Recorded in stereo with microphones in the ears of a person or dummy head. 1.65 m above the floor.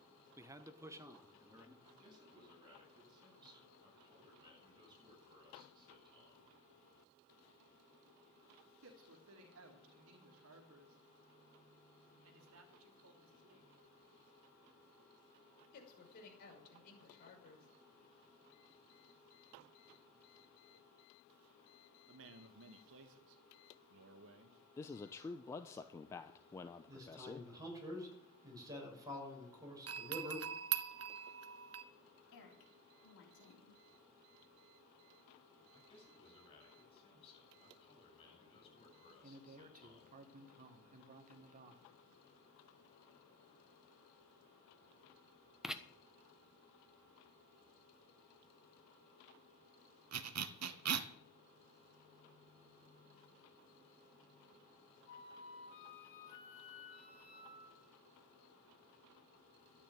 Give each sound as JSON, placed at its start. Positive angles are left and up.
{"t": 0.4, "sound": "a man speaking", "side_deg": -15, "distance_m": 0.7}
{"t": 1.8, "sound": "a man speaking", "side_deg": -20, "distance_m": 8.0}
{"t": 8.8, "sound": "a woman speaking", "side_deg": -80, "distance_m": 2.5}
{"t": 12.2, "sound": "a man speaking", "side_deg": -75, "distance_m": 3.0}
{"t": 15.7, "sound": "a woman speaking", "side_deg": 55, "distance_m": 5.5}
{"t": 22.1, "sound": "a man speaking", "side_deg": -70, "distance_m": 1.4}
{"t": 24.8, "sound": "a man speaking", "side_deg": 20, "distance_m": 0.8}
{"t": 26.9, "sound": "a man speaking", "side_deg": -15, "distance_m": 6.0}
{"t": 29.9, "sound": "a doorbell", "side_deg": -70, "distance_m": 0.7}
{"t": 32.3, "sound": "a woman speaking", "side_deg": 65, "distance_m": 4.0}
{"t": 35.7, "sound": "a man speaking", "side_deg": 35, "distance_m": 9.0}
{"t": 39.2, "sound": "a man speaking", "side_deg": -45, "distance_m": 1.7}
{"t": 45.6, "sound": "writing", "side_deg": 0, "distance_m": 1.0}
{"t": 50.1, "sound": "a zipper", "side_deg": -80, "distance_m": 0.9}
{"t": 55.1, "sound": "a flute", "side_deg": 70, "distance_m": 4.0}